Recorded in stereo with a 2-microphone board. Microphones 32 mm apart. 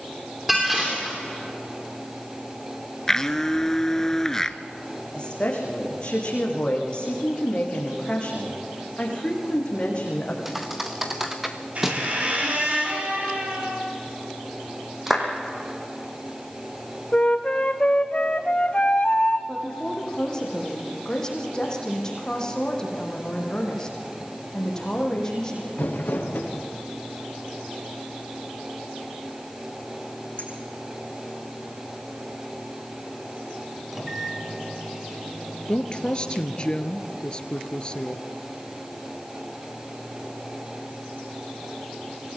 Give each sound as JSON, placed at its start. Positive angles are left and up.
{"t": 0.5, "sound": "dishes clattering", "side_deg": -5, "distance_m": 7.5}
{"t": 3.1, "sound": "a blender", "side_deg": 15, "distance_m": 0.8}
{"t": 5.1, "sound": "a woman speaking", "side_deg": 25, "distance_m": 5.5}
{"t": 10.4, "sound": "a thud", "side_deg": -10, "distance_m": 2.5}
{"t": 11.8, "sound": "a squeak", "side_deg": -40, "distance_m": 6.0}
{"t": 15.1, "sound": "a clap", "side_deg": -15, "distance_m": 4.0}
{"t": 17.1, "sound": "a flute", "side_deg": 30, "distance_m": 1.7}
{"t": 19.5, "sound": "a woman speaking", "side_deg": 20, "distance_m": 5.0}
{"t": 25.8, "sound": "crumpling", "side_deg": 55, "distance_m": 5.5}
{"t": 30.4, "sound": "a clink", "side_deg": 45, "distance_m": 4.5}
{"t": 33.9, "sound": "a microwave", "side_deg": -5, "distance_m": 2.0}
{"t": 35.7, "sound": "a woman speaking", "side_deg": 30, "distance_m": 1.5}